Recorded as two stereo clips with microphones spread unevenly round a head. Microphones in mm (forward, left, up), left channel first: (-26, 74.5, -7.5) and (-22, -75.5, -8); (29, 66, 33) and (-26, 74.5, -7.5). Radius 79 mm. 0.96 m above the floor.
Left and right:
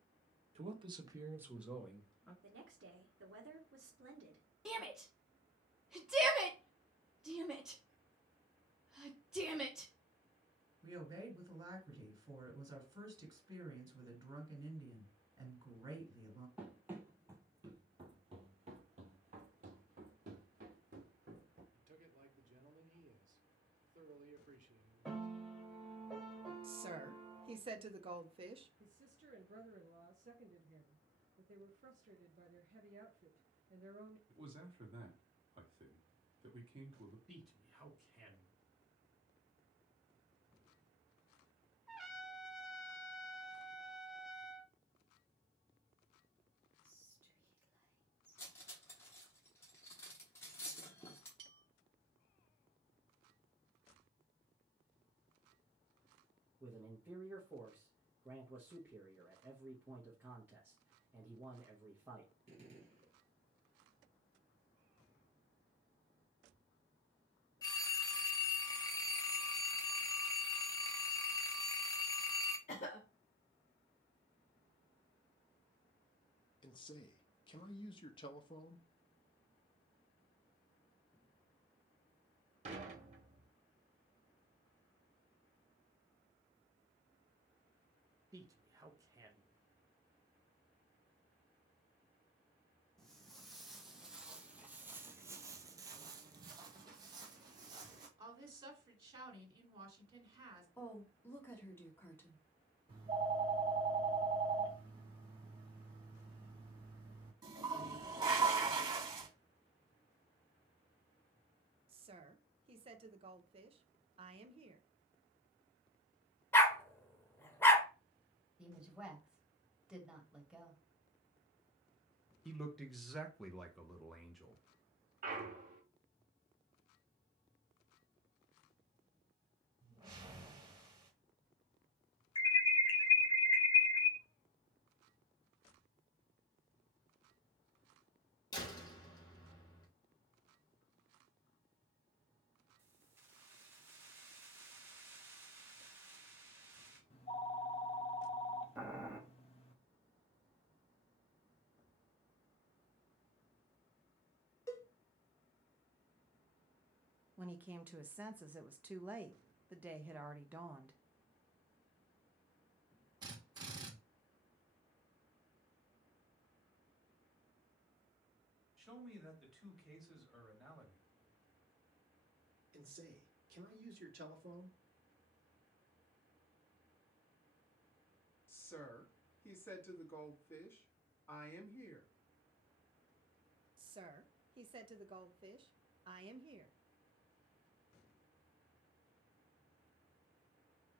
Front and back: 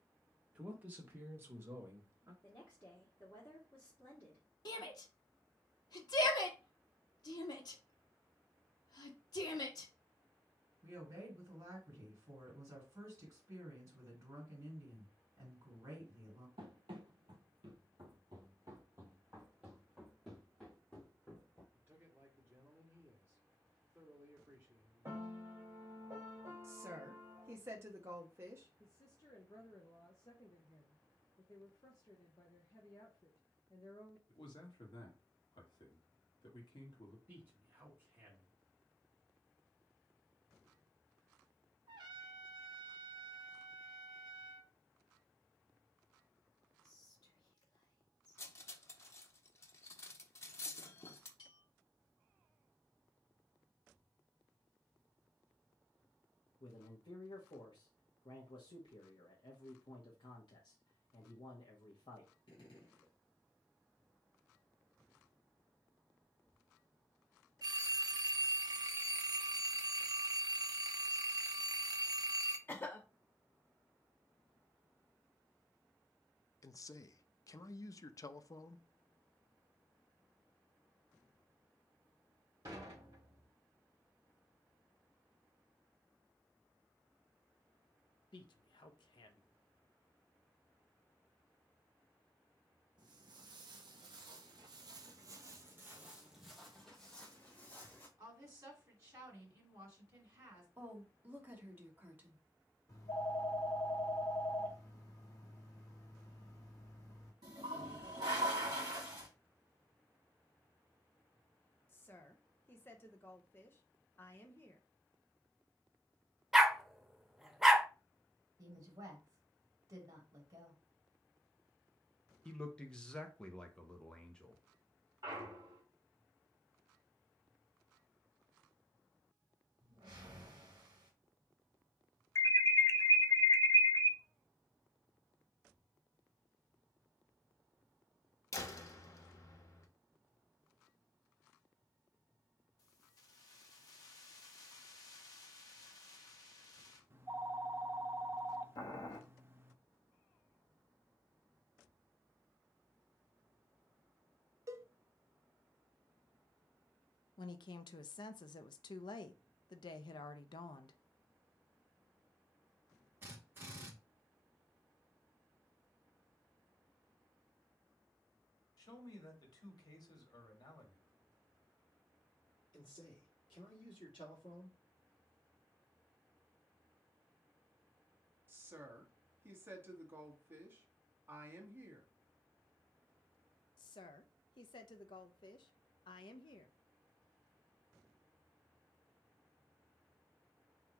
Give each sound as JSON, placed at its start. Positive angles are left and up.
{"t": 0.6, "sound": "a man speaking", "azimuth_deg": -135, "distance_m": 1.1}
{"t": 2.4, "sound": "a woman speaking", "azimuth_deg": -75, "distance_m": 1.4}
{"t": 4.7, "sound": "a shout", "azimuth_deg": 0, "distance_m": 1.4}
{"t": 10.8, "sound": "a woman speaking", "azimuth_deg": -150, "distance_m": 2.5}
{"t": 16.6, "sound": "running footsteps", "azimuth_deg": -170, "distance_m": 1.4}
{"t": 21.7, "sound": "a man speaking", "azimuth_deg": -125, "distance_m": 1.4}
{"t": 25.1, "sound": "a piano", "azimuth_deg": 180, "distance_m": 1.8}
{"t": 26.6, "sound": "a woman speaking", "azimuth_deg": -145, "distance_m": 0.8}
{"t": 28.8, "sound": "a woman speaking", "azimuth_deg": -75, "distance_m": 0.8}
{"t": 34.3, "sound": "a man speaking", "azimuth_deg": -30, "distance_m": 1.4}
{"t": 37.3, "sound": "a man speaking", "azimuth_deg": -175, "distance_m": 1.7}
{"t": 41.9, "sound": "a trumpet", "azimuth_deg": -175, "distance_m": 1.0}
{"t": 46.8, "sound": "whispering", "azimuth_deg": -10, "distance_m": 1.4}
{"t": 48.4, "sound": "cutlery clinking", "azimuth_deg": 15, "distance_m": 1.0}
{"t": 51.4, "sound": "a bell", "azimuth_deg": -70, "distance_m": 1.8}
{"t": 56.6, "sound": "a man speaking", "azimuth_deg": -10, "distance_m": 1.1}
{"t": 62.5, "sound": "a gunshot", "azimuth_deg": -40, "distance_m": 1.3}
{"t": 67.6, "sound": "a phone ringing", "azimuth_deg": 155, "distance_m": 0.7}
{"t": 72.7, "sound": "a cough", "azimuth_deg": 70, "distance_m": 0.7}
{"t": 76.6, "sound": "a man speaking", "azimuth_deg": 30, "distance_m": 0.6}
{"t": 82.7, "sound": "dishes clattering", "azimuth_deg": -135, "distance_m": 1.7}
{"t": 88.3, "sound": "a man speaking", "azimuth_deg": -25, "distance_m": 0.8}
{"t": 93.0, "sound": "footsteps", "azimuth_deg": 180, "distance_m": 1.8}
{"t": 98.2, "sound": "a woman speaking", "azimuth_deg": -150, "distance_m": 2.0}
{"t": 100.8, "sound": "a woman speaking", "azimuth_deg": 165, "distance_m": 1.6}
{"t": 102.9, "sound": "a phone ringing", "azimuth_deg": -25, "distance_m": 1.3}
{"t": 107.4, "sound": "a toilet flushing", "azimuth_deg": -155, "distance_m": 2.5}
{"t": 111.9, "sound": "a woman speaking", "azimuth_deg": -100, "distance_m": 0.7}
{"t": 116.5, "sound": "a dog barking", "azimuth_deg": 25, "distance_m": 0.7}
{"t": 118.6, "sound": "a woman speaking", "azimuth_deg": -175, "distance_m": 1.8}
{"t": 122.5, "sound": "a man speaking", "azimuth_deg": -175, "distance_m": 0.7}
{"t": 125.2, "sound": "a clunk", "azimuth_deg": -120, "distance_m": 1.2}
{"t": 129.8, "sound": "a whoosh", "azimuth_deg": -150, "distance_m": 2.0}
{"t": 132.3, "sound": "an alarm", "azimuth_deg": 30, "distance_m": 0.9}
{"t": 138.5, "sound": "a door slam", "azimuth_deg": 25, "distance_m": 1.1}
{"t": 142.8, "sound": "keys jangling", "azimuth_deg": -10, "distance_m": 1.0}
{"t": 147.1, "sound": "a phone ringing", "azimuth_deg": 140, "distance_m": 0.8}
{"t": 148.8, "sound": "boiling", "azimuth_deg": -5, "distance_m": 1.0}
{"t": 154.7, "sound": "a cowbell", "azimuth_deg": 165, "distance_m": 0.6}
{"t": 157.4, "sound": "a woman speaking", "azimuth_deg": -10, "distance_m": 0.5}
{"t": 163.2, "sound": "a drill", "azimuth_deg": -150, "distance_m": 1.8}
{"t": 168.8, "sound": "a man speaking", "azimuth_deg": 0, "distance_m": 1.7}
{"t": 172.7, "sound": "a man speaking", "azimuth_deg": -55, "distance_m": 1.7}
{"t": 178.5, "sound": "a woman speaking", "azimuth_deg": 165, "distance_m": 1.5}
{"t": 183.8, "sound": "a woman speaking", "azimuth_deg": -30, "distance_m": 0.5}